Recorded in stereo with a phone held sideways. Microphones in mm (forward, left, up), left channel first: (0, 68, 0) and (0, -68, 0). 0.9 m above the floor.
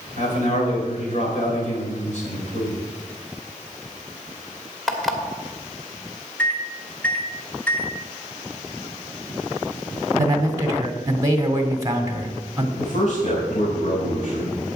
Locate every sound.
0.2 s a man speaking: 60° left (ahead or behind), 4.5 m
4.9 s an alarm clock: centre (ahead or behind), 2.0 m
6.4 s a microwave: 10° left (ahead or behind), 2 m
10.2 s a man speaking: 25° right (ahead or behind), 2 m
12.8 s a man speaking: 60° left (ahead or behind), 5 m